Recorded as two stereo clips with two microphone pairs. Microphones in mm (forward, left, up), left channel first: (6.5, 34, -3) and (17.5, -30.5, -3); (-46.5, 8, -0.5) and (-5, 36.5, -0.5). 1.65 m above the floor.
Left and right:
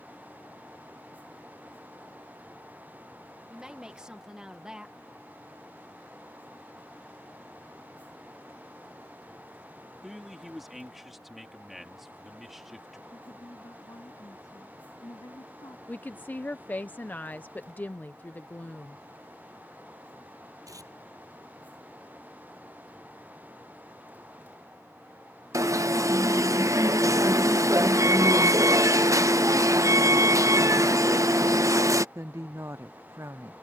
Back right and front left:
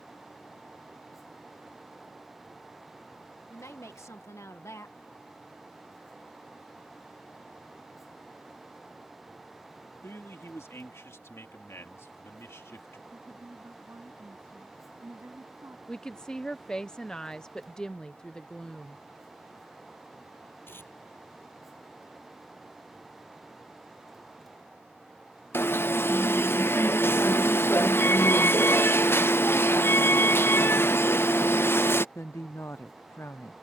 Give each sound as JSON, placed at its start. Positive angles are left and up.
{"t": 3.5, "sound": "a woman speaking", "azimuth_deg": -160}
{"t": 10.0, "sound": "a man speaking", "azimuth_deg": -165}
{"t": 13.1, "sound": "a woman speaking", "azimuth_deg": 70}
{"t": 15.9, "sound": "a woman speaking", "azimuth_deg": 150}
{"t": 20.7, "sound": "tearing paper", "azimuth_deg": -110}
{"t": 25.5, "sound": "an alarm", "azimuth_deg": -115}
{"t": 32.1, "sound": "a woman speaking", "azimuth_deg": -125}